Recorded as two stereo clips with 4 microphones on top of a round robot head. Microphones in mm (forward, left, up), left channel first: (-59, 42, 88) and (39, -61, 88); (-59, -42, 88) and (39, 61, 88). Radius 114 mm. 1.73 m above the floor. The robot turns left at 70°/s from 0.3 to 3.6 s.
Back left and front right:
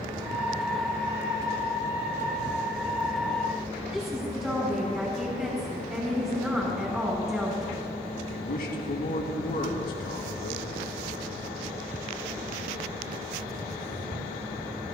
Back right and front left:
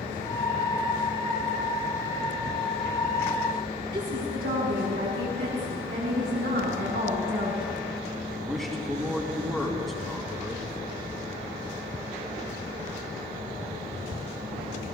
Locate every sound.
3.9 s a woman speaking: 35° left, 3 m
8.3 s a man speaking: 140° left, 3 m